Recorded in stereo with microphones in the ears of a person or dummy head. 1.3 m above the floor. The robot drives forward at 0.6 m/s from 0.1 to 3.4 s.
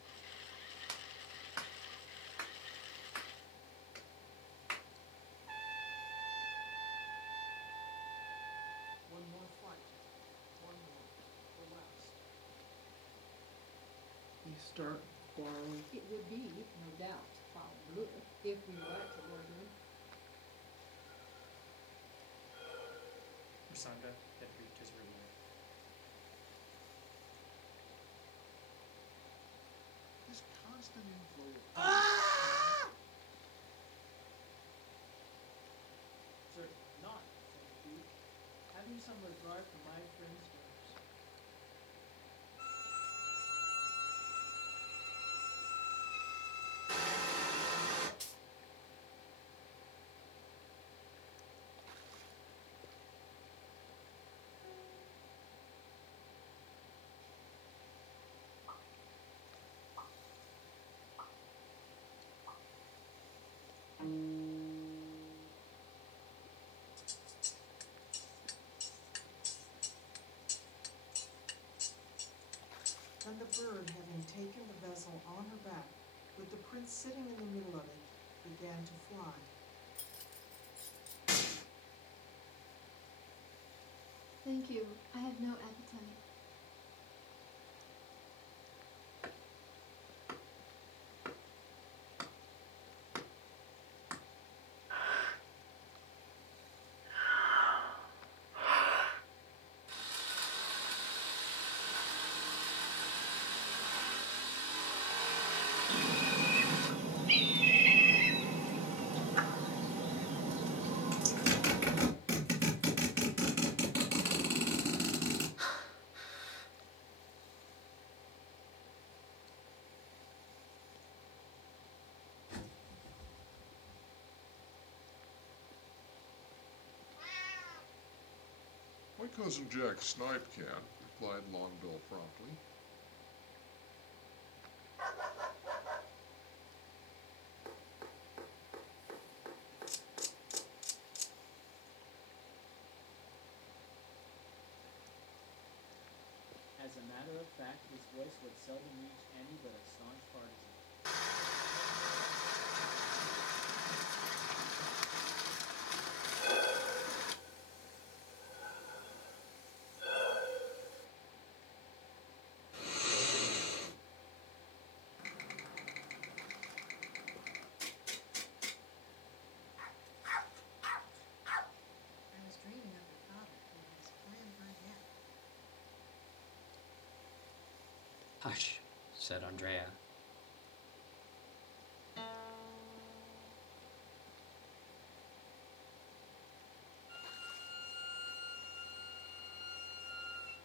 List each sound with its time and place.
0.9 s a clap: 30° right (ahead or behind), 0.7 m; by 4.8 s 10° right (ahead or behind), 2 m
5.5 s a trumpet: 5° right (ahead or behind), 1.1 m
9.1 s a woman speaking: 20° right (ahead or behind), 1.5 m
14.4 s a woman speaking: 45° right (ahead or behind), 1.1 m
15.9 s a woman speaking: 25° right (ahead or behind), 2.5 m
18.7 s breathing: 35° left (ahead or behind), 1.7 m
23.7 s a man speaking: 80° left, 1.0 m
30.3 s a man speaking: 75° left (ahead or behind), 0.7 m
31.8 s a scream: 20° right (ahead or behind), 0.7 m
36.5 s a woman speaking: 30° left (ahead or behind), 1.3 m
42.6 s a violin: 60° left (ahead or behind), 0.6 m
46.9 s crushing: 30° right (ahead or behind), 1.6 m
48.2 s a dropped coin: centre (ahead or behind), 3 m
54.6 s a piano: 65° left (ahead or behind), 2.5 m
58.7 s a pop: 55° left (ahead or behind), 3.5 m
64.0 s a guitar: 40° left (ahead or behind), 3.5 m
67.0 s scissors: 70° left (ahead or behind), 0.9 m
73.2 s a woman speaking: 25° left (ahead or behind), 1.5 m
80.0 s keys jangling: 40° left (ahead or behind), 1.1 m
81.3 s a gunshot: 55° left (ahead or behind), 0.9 m
84.5 s a woman speaking: 15° left (ahead or behind), 0.8 m
89.2 s chopping: 10° right (ahead or behind), 1.0 m
94.9 s breathing: 35° right (ahead or behind), 0.7 m
99.9 s sawing: 25° right (ahead or behind), 1.4 m
105.9 s a bird: 40° right (ahead or behind), 0.7 m
111.1 s a zipper: 15° right (ahead or behind), 2.5 m
115.6 s breathing: centre (ahead or behind), 1.1 m
122.5 s a bird: 65° left (ahead or behind), 2.5 m
127.2 s a cat meowing: 40° left (ahead or behind), 1.5 m
129.2 s a man speaking: 70° left (ahead or behind), 0.7 m
135.0 s a dog barking: 5° right (ahead or behind), 1.4 m
137.7 s dripping: 35° right (ahead or behind), 0.9 m
139.9 s a camera shutter: 55° left (ahead or behind), 0.7 m
146.8 s a man speaking: 40° left (ahead or behind), 0.6 m
151.1 s crushing: 70° left (ahead or behind), 0.5 m
156.4 s breathing: 45° left (ahead or behind), 1.2 m
162.7 s snoring: 40° left (ahead or behind), 2.5 m
165.2 s typing on a keyboard: 55° left (ahead or behind), 1.0 m
167.8 s a gunshot: 30° left (ahead or behind), 2.5 m
169.8 s a dog barking: 65° left (ahead or behind), 1.4 m
172.3 s a woman speaking: 75° left (ahead or behind), 1.1 m
178.4 s a man speaking: 20° left (ahead or behind), 0.6 m
182.2 s a guitar: 25° left (ahead or behind), 0.8 m
187.1 s a violin: 10° left (ahead or behind), 3.5 m